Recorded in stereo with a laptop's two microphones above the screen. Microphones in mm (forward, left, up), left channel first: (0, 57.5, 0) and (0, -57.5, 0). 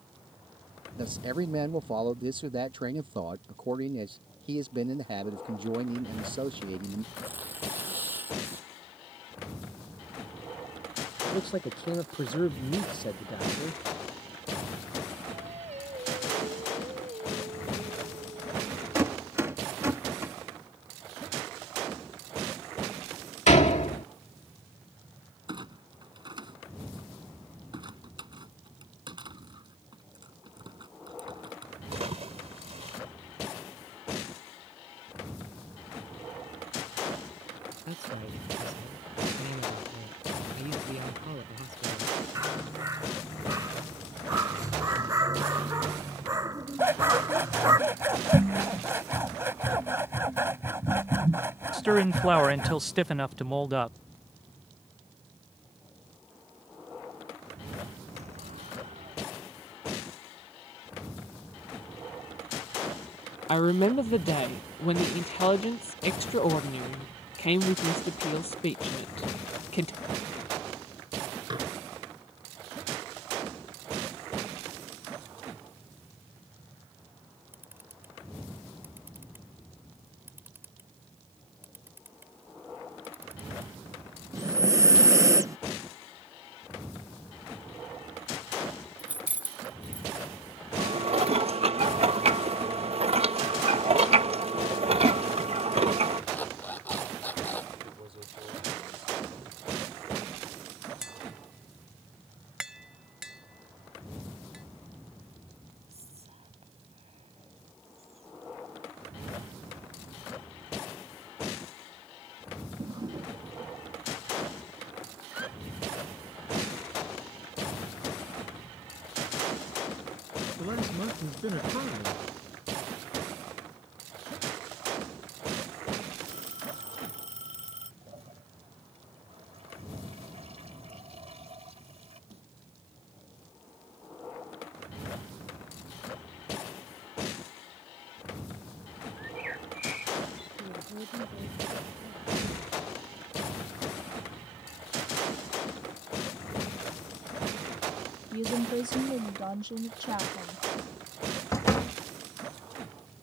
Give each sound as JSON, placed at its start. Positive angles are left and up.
{"t": 1.0, "sound": "a man speaking", "side_deg": -45}
{"t": 7.1, "sound": "tearing paper", "side_deg": -15}
{"t": 11.2, "sound": "a man speaking", "side_deg": 40}
{"t": 15.3, "sound": "singing", "side_deg": -75}
{"t": 18.6, "sound": "a rattle", "side_deg": -25}
{"t": 23.5, "sound": "a door slam", "side_deg": 85}
{"t": 25.5, "sound": "a clunk", "side_deg": -40}
{"t": 31.9, "sound": "a splash", "side_deg": -65}
{"t": 37.9, "sound": "a man speaking", "side_deg": -85}
{"t": 42.4, "sound": "a dog barking", "side_deg": -30}
{"t": 46.8, "sound": "scissors", "side_deg": -20}
{"t": 51.7, "sound": "a man speaking", "side_deg": 0}
{"t": 58.1, "sound": "an explosion", "side_deg": -75}
{"t": 63.5, "sound": "a woman speaking", "side_deg": 60}
{"t": 71.5, "sound": "dishes clattering", "side_deg": -40}
{"t": 77.5, "sound": "a camera shutter", "side_deg": -20}
{"t": 84.3, "sound": "breathing", "side_deg": -25}
{"t": 89.0, "sound": "keys jangling", "side_deg": -15}
{"t": 90.8, "sound": "dishes clattering", "side_deg": -60}
{"t": 96.3, "sound": "an alarm clock", "side_deg": 15}
{"t": 97.8, "sound": "a man speaking", "side_deg": -60}
{"t": 101.0, "sound": "tapping", "side_deg": -5}
{"t": 105.9, "sound": "whispering", "side_deg": -65}
{"t": 112.8, "sound": "a drawer", "side_deg": -35}
{"t": 115.3, "sound": "a squeak", "side_deg": -15}
{"t": 120.6, "sound": "a man speaking", "side_deg": -40}
{"t": 126.3, "sound": "a phone ringing", "side_deg": -75}
{"t": 128.0, "sound": "a toilet flushing", "side_deg": -65}
{"t": 132.3, "sound": "a snare drum", "side_deg": -60}
{"t": 139.2, "sound": "a bird", "side_deg": -5}
{"t": 140.6, "sound": "a woman speaking", "side_deg": -60}
{"t": 142.4, "sound": "a thud", "side_deg": -85}
{"t": 148.3, "sound": "a woman speaking", "side_deg": -40}
{"t": 151.5, "sound": "a door slam", "side_deg": 25}